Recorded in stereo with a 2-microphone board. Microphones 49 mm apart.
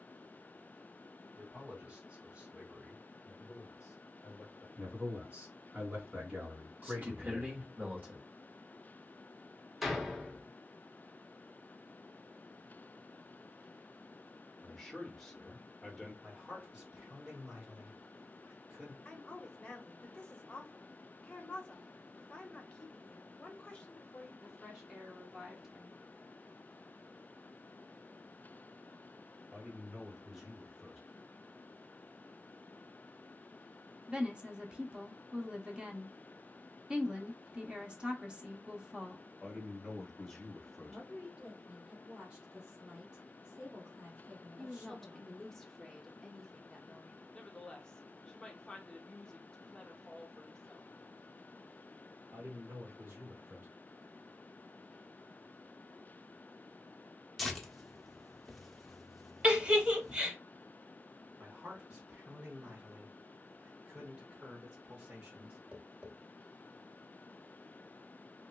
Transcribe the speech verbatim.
The apologists of slavery, nevertheless, I left that. Nevertheless, I left that gallery. Stupidity militant. I assure you, sir, I've done. My heart was pounding mightily. Couldn't. I'm always manly, but this is awful. Karamazov, if I'm not keeping you, one question before you. The fresh air revived him. I didn't know it was you at first. Venice as a people will live again. England, the aristocracy, will fall. I didn't know it was you at first. Marguerite Blakeney had watched the slight, sable-clad figure. He was not in the least afraid of anything that morning. Nevertheless, she might find it amusing to plan a fall for herself. I didn't know it was you at first. My heart was pounding mightily. I couldn't curb its pulsations.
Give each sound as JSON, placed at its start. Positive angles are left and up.
{"t": 1.4, "sound": "a man speaking", "side_deg": -20, "distance_m": 2.5}
{"t": 3.2, "sound": "a man speaking", "side_deg": -5, "distance_m": 1.9}
{"t": 4.8, "sound": "a man speaking", "side_deg": -15, "distance_m": 2.0}
{"t": 6.8, "sound": "a man speaking", "side_deg": -30, "distance_m": 1.1}
{"t": 9.8, "sound": "a door slam", "side_deg": 0, "distance_m": 0.8}
{"t": 14.6, "sound": "a man speaking", "side_deg": 10, "distance_m": 1.1}
{"t": 16.2, "sound": "a man speaking", "side_deg": -10, "distance_m": 2.0}
{"t": 19.1, "sound": "a woman speaking", "side_deg": 25, "distance_m": 1.0}
{"t": 24.4, "sound": "a woman speaking", "side_deg": -10, "distance_m": 1.2}
{"t": 29.5, "sound": "a man speaking", "side_deg": -5, "distance_m": 1.2}
{"t": 34.1, "sound": "a woman speaking", "side_deg": -20, "distance_m": 0.7}
{"t": 39.4, "sound": "a man speaking", "side_deg": 10, "distance_m": 1.2}
{"t": 40.9, "sound": "a woman speaking", "side_deg": -10, "distance_m": 1.7}
{"t": 44.6, "sound": "a woman speaking", "side_deg": 10, "distance_m": 0.8}
{"t": 47.3, "sound": "a woman speaking", "side_deg": 20, "distance_m": 0.8}
{"t": 52.3, "sound": "a man speaking", "side_deg": -40, "distance_m": 1.0}
{"t": 57.4, "sound": "tearing paper", "side_deg": 0, "distance_m": 0.7}
{"t": 59.4, "sound": "a giggle", "side_deg": -25, "distance_m": 0.8}
{"t": 61.4, "sound": "a man speaking", "side_deg": -20, "distance_m": 1.0}
{"t": 65.7, "sound": "tapping", "side_deg": -30, "distance_m": 1.0}